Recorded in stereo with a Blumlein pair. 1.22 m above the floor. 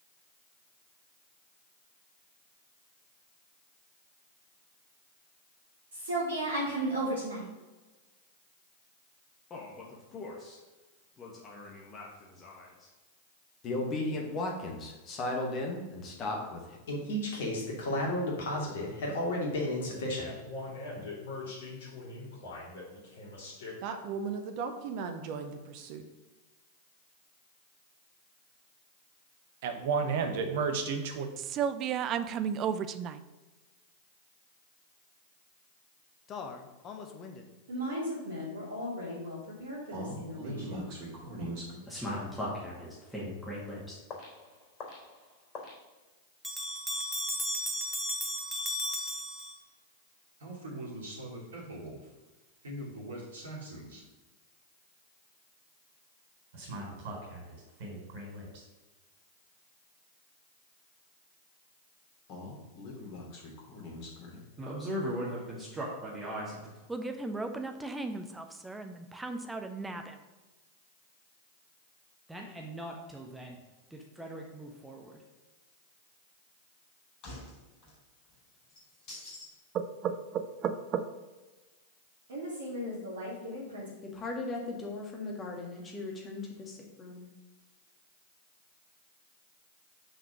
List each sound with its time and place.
5.9 s a woman speaking: 65° right, 1.7 m
9.5 s a man speaking: 25° left, 1.5 m
13.6 s a man speaking: 30° left, 1.9 m
16.9 s a man speaking: 60° left, 2.5 m
20.2 s a man speaking: 55° left, 3.5 m
23.8 s a woman speaking: 45° right, 0.9 m
29.6 s a man speaking: 50° right, 1.2 m
31.4 s a woman speaking: 35° right, 0.5 m
36.3 s a man speaking: 30° left, 1.3 m
37.7 s a woman speaking: 60° right, 2.5 m
39.9 s a man speaking: 45° right, 3 m
41.9 s a man speaking: straight ahead, 2.5 m
44.1 s footsteps: 35° left, 4 m
46.4 s a bell: straight ahead, 1.6 m
50.4 s a man speaking: 65° right, 3 m
56.5 s a man speaking: 50° right, 4 m
62.3 s a man speaking: 40° left, 3 m
64.6 s a man speaking: 20° right, 2 m
66.9 s a woman speaking: 10° right, 0.9 m
72.3 s a man speaking: 5° right, 1.2 m
77.2 s keys jangling: 35° left, 4.5 m
79.8 s knocking: 30° right, 0.6 m
82.3 s a woman speaking: 60° right, 2.5 m
84.0 s a woman speaking: 20° left, 2 m